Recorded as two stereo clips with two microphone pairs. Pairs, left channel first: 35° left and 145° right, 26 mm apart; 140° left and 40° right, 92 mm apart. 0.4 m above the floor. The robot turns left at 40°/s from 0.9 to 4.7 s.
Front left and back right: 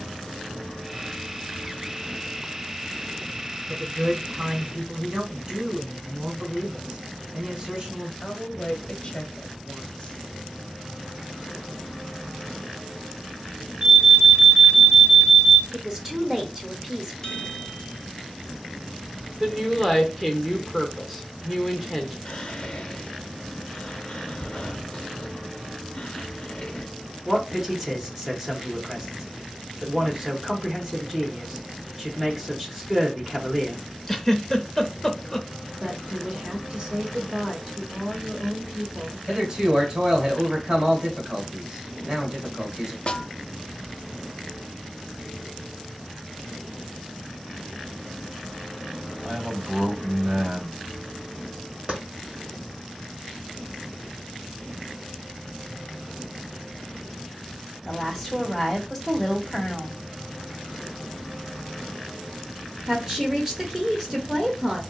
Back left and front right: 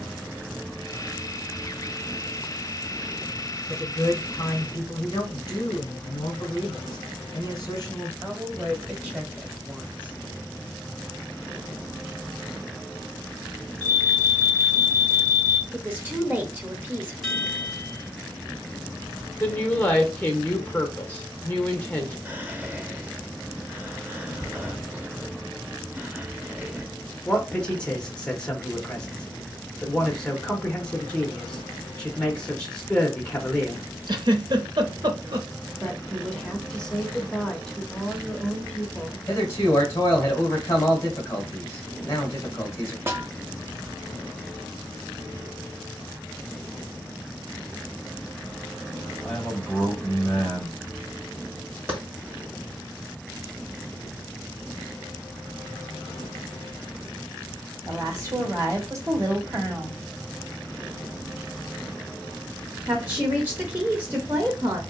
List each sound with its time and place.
3.7 s a man speaking: 155° right, 1.5 m; by 8.1 s 165° left, 1.5 m
8.2 s a woman speaking: 25° left, 1.2 m
13.8 s an alarm: 155° right, 1.7 m
15.7 s a woman speaking: 95° right, 1.0 m
17.2 s a chime: 55° left, 1.0 m
19.3 s a woman speaking: 150° left, 0.8 m
22.2 s whispering: 15° left, 1.2 m
27.2 s a man speaking: 170° right, 0.8 m
34.1 s a giggle: 50° right, 0.6 m
35.8 s a woman speaking: 145° right, 1.1 m
39.3 s a man speaking: 175° right, 1.7 m
43.1 s a snare drum: 10° left, 0.6 m
49.2 s a man speaking: 135° right, 1.8 m
51.9 s a clap: 105° right, 1.7 m
57.9 s a woman speaking: 60° right, 1.6 m
62.9 s a woman speaking: 95° right, 0.9 m